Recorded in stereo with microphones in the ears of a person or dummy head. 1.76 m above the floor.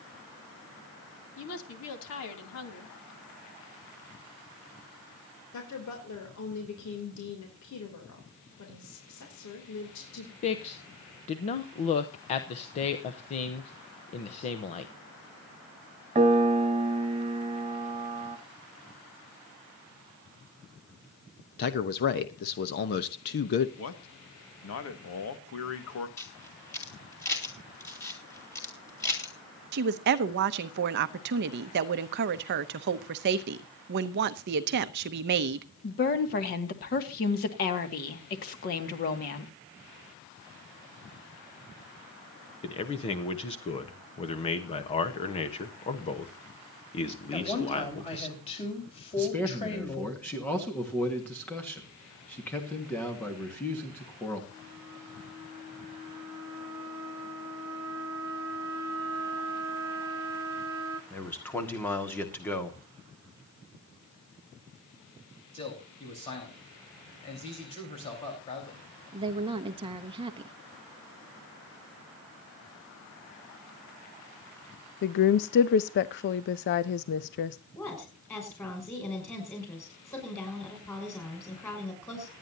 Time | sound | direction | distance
1.4 | a woman speaking | 75° left (ahead or behind) | 3 m
5.5 | a woman speaking | 85° left | 3.5 m
10.4 | a man speaking | 35° left (ahead or behind) | 0.9 m
16.1 | a piano | 25° right (ahead or behind) | 1.2 m
21.6 | a man speaking | 55° left (ahead or behind) | 0.9 m
23.8 | a man speaking | 65° left (ahead or behind) | 1.7 m
26.2 | a camera shutter | 15° left (ahead or behind) | 2.5 m
29.7 | a woman speaking | 50° right (ahead or behind) | 0.8 m
35.8 | a woman speaking | 45° left (ahead or behind) | 2 m
42.6 | a man speaking | 25° left (ahead or behind) | 1.1 m
47.3 | a woman speaking | 35° left (ahead or behind) | 4.5 m
49.2 | a man speaking | 5° left (ahead or behind) | 1.7 m
54.5 | a flute | 15° right (ahead or behind) | 0.9 m
61.1 | a man speaking | 10° left (ahead or behind) | 1.7 m
65.5 | a man speaking | 25° left (ahead or behind) | 5 m
69.1 | a woman speaking | 30° right (ahead or behind) | 1.0 m
75.0 | a woman speaking | 50° left (ahead or behind) | 0.5 m
77.8 | a woman speaking | 15° left (ahead or behind) | 6.5 m